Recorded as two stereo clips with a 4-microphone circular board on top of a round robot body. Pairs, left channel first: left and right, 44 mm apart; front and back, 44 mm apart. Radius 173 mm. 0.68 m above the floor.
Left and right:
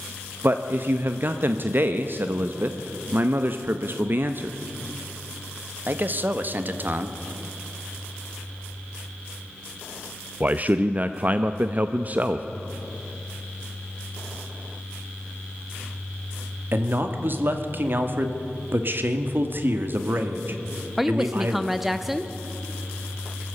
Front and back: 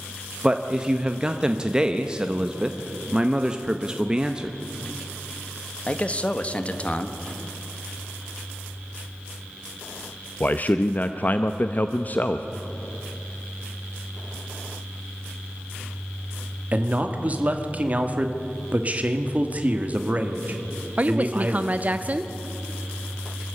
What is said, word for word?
But if you have got them today, said Elizabeth, my mother's purpose will be answered. I guess so, assented Tom. Why should he not climb up and help himself? And naught was left King Alfred but shameful tears of rage. Are you with me, Comrade Jackson?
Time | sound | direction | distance
0.4 | a man speaking | 115° right | 1.1 m
5.9 | a man speaking | 55° right | 1.4 m
10.4 | a man speaking | 40° right | 0.9 m
16.7 | a man speaking | 125° right | 1.9 m
21.0 | a woman speaking | 170° right | 0.9 m